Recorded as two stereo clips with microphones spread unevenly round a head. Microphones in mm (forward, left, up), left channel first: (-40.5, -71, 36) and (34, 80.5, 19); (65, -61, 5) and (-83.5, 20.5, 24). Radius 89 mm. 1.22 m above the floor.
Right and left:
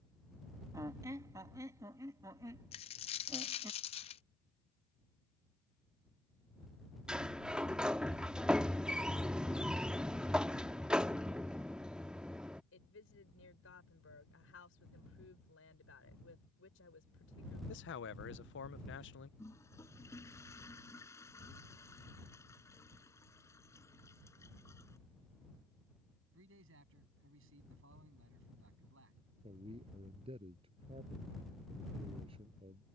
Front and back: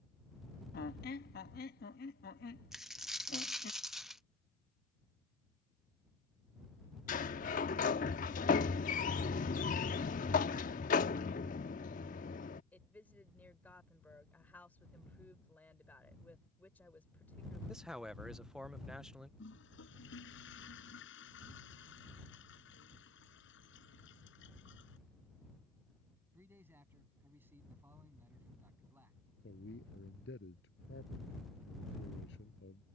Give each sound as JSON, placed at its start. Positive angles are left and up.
{"t": 0.7, "sound": "a squeak", "azimuth_deg": -10}
{"t": 2.7, "sound": "a dropped coin", "azimuth_deg": -130}
{"t": 7.1, "sound": "a sliding door", "azimuth_deg": -25}
{"t": 12.7, "sound": "a woman speaking", "azimuth_deg": -110}
{"t": 17.7, "sound": "a man speaking", "azimuth_deg": -120}
{"t": 19.4, "sound": "a toilet flushing", "azimuth_deg": -40}
{"t": 26.3, "sound": "a man speaking", "azimuth_deg": 70}
{"t": 29.4, "sound": "a man speaking", "azimuth_deg": 5}